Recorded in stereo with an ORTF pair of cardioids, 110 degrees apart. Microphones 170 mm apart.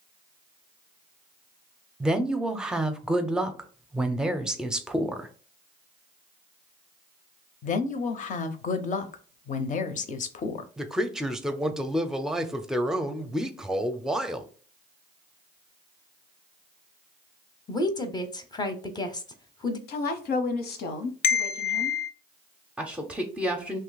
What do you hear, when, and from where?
2.0 s a woman speaking: 5° right, 0.6 m
7.6 s a woman speaking: 45° left, 0.7 m
10.8 s a man speaking: 5° right, 0.6 m
17.7 s a woman speaking: 25° left, 0.7 m
19.9 s a woman speaking: 65° left, 0.8 m
21.2 s a bell: 65° left, 0.8 m
22.8 s a woman speaking: 10° right, 0.6 m